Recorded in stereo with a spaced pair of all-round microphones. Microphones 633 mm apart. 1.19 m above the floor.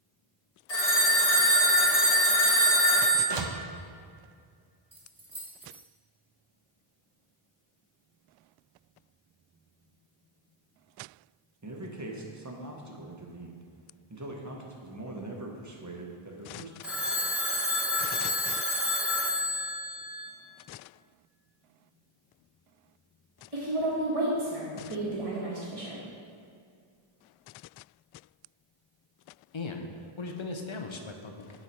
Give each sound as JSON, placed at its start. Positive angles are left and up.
{"t": 0.7, "sound": "a phone ringing", "side_deg": 75, "distance_m": 1.0}
{"t": 3.3, "sound": "a door slam", "side_deg": -45, "distance_m": 0.5}
{"t": 4.9, "sound": "keys jangling", "side_deg": -45, "distance_m": 1.2}
{"t": 11.6, "sound": "a man speaking", "side_deg": -30, "distance_m": 0.8}
{"t": 16.8, "sound": "a phone ringing", "side_deg": 0, "distance_m": 0.7}
{"t": 23.5, "sound": "a woman speaking", "side_deg": -40, "distance_m": 1.1}
{"t": 29.5, "sound": "a man speaking", "side_deg": 50, "distance_m": 0.6}